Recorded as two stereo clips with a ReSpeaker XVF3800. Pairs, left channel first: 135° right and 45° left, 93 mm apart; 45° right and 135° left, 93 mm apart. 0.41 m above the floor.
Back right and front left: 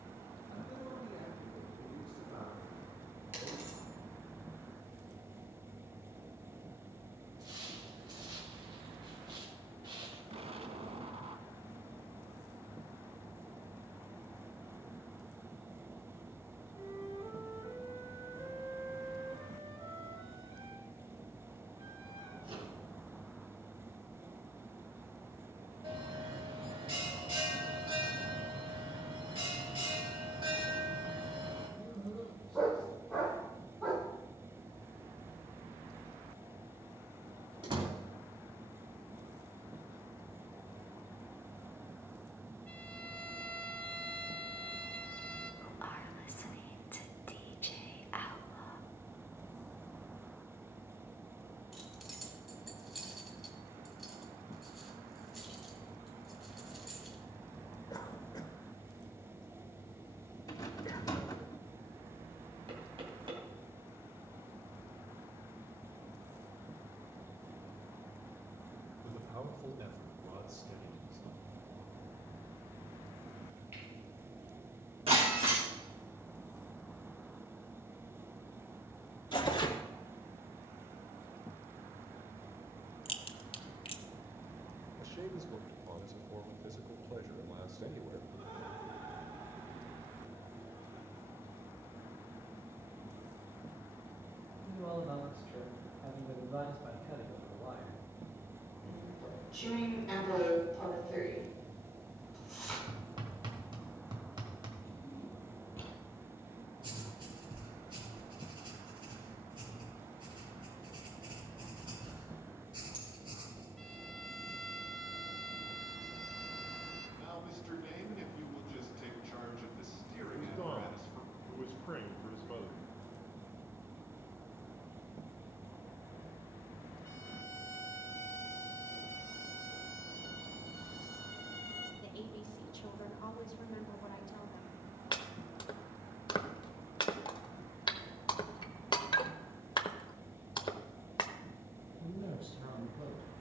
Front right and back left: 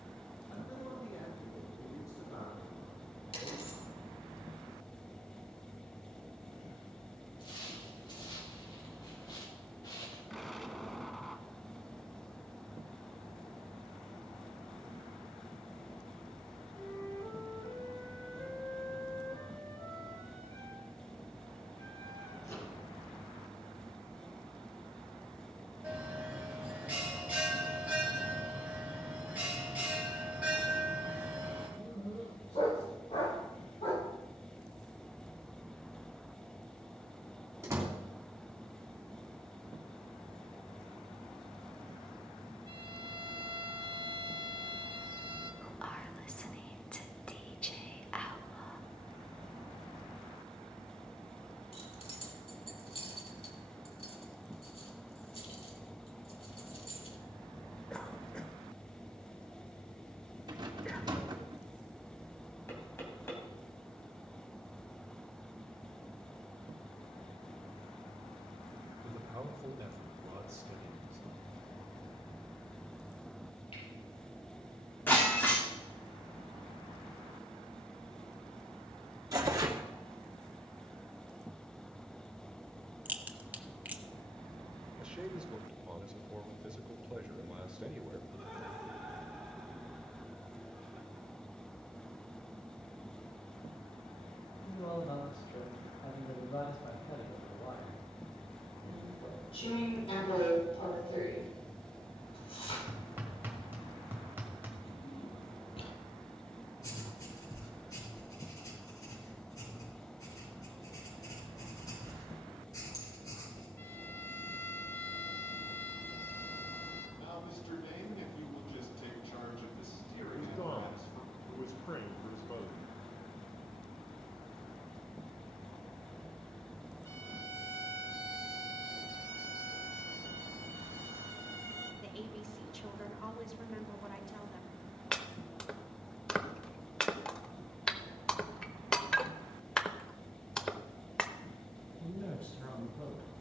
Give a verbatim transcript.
are listening to D J Outlaw. With a powerful effort, Rod steadied himself. A shave is looked upon as a form of physical pleasure and lasts anywhere from I knew all about this trick, having been advised by Cuddy over the wire. Tuning Amber Part three. Now, Mister Dane, if you will just take charge of the steering Who's gone? Who is praying for his mother? The A B C children always remember what I tell them. You noticed her on the boat.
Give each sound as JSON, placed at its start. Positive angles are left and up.
{"t": 0.5, "sound": "a man speaking", "azimuth_deg": 15, "distance_m": 2.5}
{"t": 3.3, "sound": "a dropped coin", "azimuth_deg": -25, "distance_m": 4.0}
{"t": 7.4, "sound": "footsteps", "azimuth_deg": -5, "distance_m": 4.5}
{"t": 10.3, "sound": "an explosion", "azimuth_deg": 40, "distance_m": 0.9}
{"t": 16.7, "sound": "a flute", "azimuth_deg": 0, "distance_m": 5.0}
{"t": 22.4, "sound": "a microwave", "azimuth_deg": 15, "distance_m": 4.0}
{"t": 25.8, "sound": "a bell", "azimuth_deg": 60, "distance_m": 3.0}
{"t": 31.8, "sound": "a dog barking", "azimuth_deg": -45, "distance_m": 6.5}
{"t": 37.6, "sound": "a door slam", "azimuth_deg": 75, "distance_m": 3.0}
{"t": 42.7, "sound": "a violin", "azimuth_deg": 150, "distance_m": 1.4}
{"t": 45.6, "sound": "whispering", "azimuth_deg": -110, "distance_m": 1.0}
{"t": 51.7, "sound": "keys jangling", "azimuth_deg": -45, "distance_m": 1.9}
{"t": 57.9, "sound": "a cough", "azimuth_deg": -125, "distance_m": 1.1}
{"t": 60.5, "sound": "a rattle", "azimuth_deg": 175, "distance_m": 1.5}
{"t": 62.7, "sound": "knocking", "azimuth_deg": 20, "distance_m": 2.5}
{"t": 69.0, "sound": "a man speaking", "azimuth_deg": 85, "distance_m": 2.0}
{"t": 73.7, "sound": "cutlery clinking", "azimuth_deg": -25, "distance_m": 5.5}
{"t": 75.1, "sound": "breaking glass", "azimuth_deg": 25, "distance_m": 5.0}
{"t": 79.3, "sound": "tearing paper", "azimuth_deg": -175, "distance_m": 1.2}
{"t": 83.0, "sound": "a crack", "azimuth_deg": -155, "distance_m": 0.9}
{"t": 85.0, "sound": "a man speaking", "azimuth_deg": 60, "distance_m": 1.0}
{"t": 88.3, "sound": "laughter", "azimuth_deg": 45, "distance_m": 2.0}
{"t": 94.7, "sound": "a man speaking", "azimuth_deg": -20, "distance_m": 2.0}
{"t": 98.8, "sound": "chewing", "azimuth_deg": -45, "distance_m": 3.5}
{"t": 102.9, "sound": "hammering", "azimuth_deg": 70, "distance_m": 2.0}
{"t": 104.8, "sound": "a drawer", "azimuth_deg": -65, "distance_m": 2.5}
{"t": 106.8, "sound": "writing", "azimuth_deg": 5, "distance_m": 5.0}
{"t": 113.8, "sound": "a violin", "azimuth_deg": -55, "distance_m": 0.8}
{"t": 117.2, "sound": "a man speaking", "azimuth_deg": -35, "distance_m": 3.5}
{"t": 120.2, "sound": "a man speaking", "azimuth_deg": -80, "distance_m": 0.9}
{"t": 127.0, "sound": "a violin", "azimuth_deg": -90, "distance_m": 1.3}
{"t": 132.0, "sound": "a woman speaking", "azimuth_deg": -130, "distance_m": 1.3}
{"t": 135.1, "sound": "chopping", "azimuth_deg": -125, "distance_m": 0.8}
{"t": 142.0, "sound": "a woman speaking", "azimuth_deg": 30, "distance_m": 3.0}